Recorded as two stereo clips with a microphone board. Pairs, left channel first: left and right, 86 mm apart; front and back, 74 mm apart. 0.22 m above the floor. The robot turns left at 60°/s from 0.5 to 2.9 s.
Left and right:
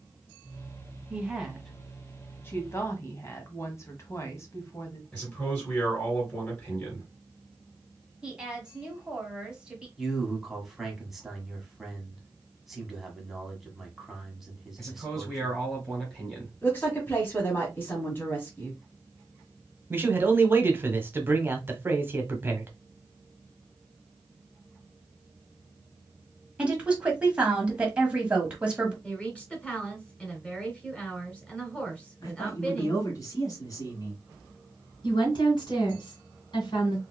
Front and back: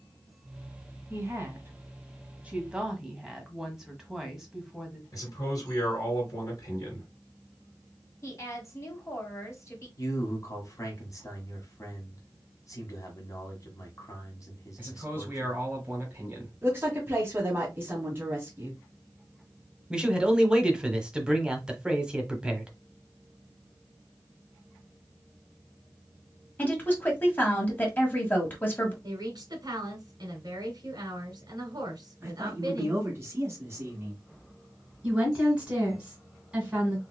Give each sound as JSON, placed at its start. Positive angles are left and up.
{"t": 1.1, "sound": "a woman speaking", "azimuth_deg": -155, "distance_m": 1.2}
{"t": 5.1, "sound": "a man speaking", "azimuth_deg": 25, "distance_m": 2.5}
{"t": 8.2, "sound": "a woman speaking", "azimuth_deg": -15, "distance_m": 1.9}
{"t": 10.0, "sound": "a man speaking", "azimuth_deg": -5, "distance_m": 1.5}
{"t": 14.8, "sound": "a man speaking", "azimuth_deg": 170, "distance_m": 1.7}
{"t": 16.6, "sound": "a woman speaking", "azimuth_deg": 140, "distance_m": 1.7}
{"t": 19.9, "sound": "a man speaking", "azimuth_deg": -115, "distance_m": 1.0}
{"t": 26.6, "sound": "a woman speaking", "azimuth_deg": -30, "distance_m": 1.3}
{"t": 29.0, "sound": "a woman speaking", "azimuth_deg": 165, "distance_m": 2.0}
{"t": 32.2, "sound": "a man speaking", "azimuth_deg": 130, "distance_m": 2.0}
{"t": 35.0, "sound": "a woman speaking", "azimuth_deg": 110, "distance_m": 2.5}